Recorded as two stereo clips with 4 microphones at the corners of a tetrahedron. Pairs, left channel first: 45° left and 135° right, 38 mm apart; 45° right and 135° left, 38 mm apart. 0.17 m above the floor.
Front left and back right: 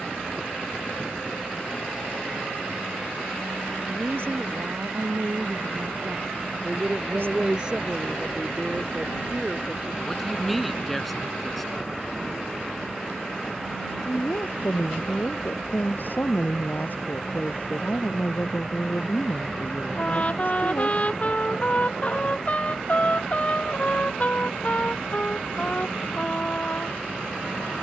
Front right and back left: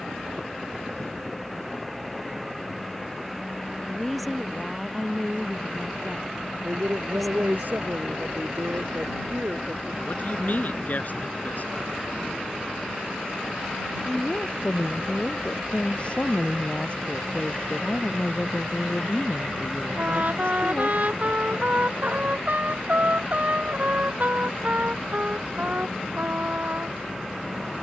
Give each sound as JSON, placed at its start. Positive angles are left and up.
{"t": 3.9, "sound": "a woman speaking", "azimuth_deg": -135}
{"t": 6.6, "sound": "a woman speaking", "azimuth_deg": 160}
{"t": 10.0, "sound": "a man speaking", "azimuth_deg": -45}
{"t": 14.1, "sound": "a woman speaking", "azimuth_deg": 10}
{"t": 20.0, "sound": "a trumpet", "azimuth_deg": 95}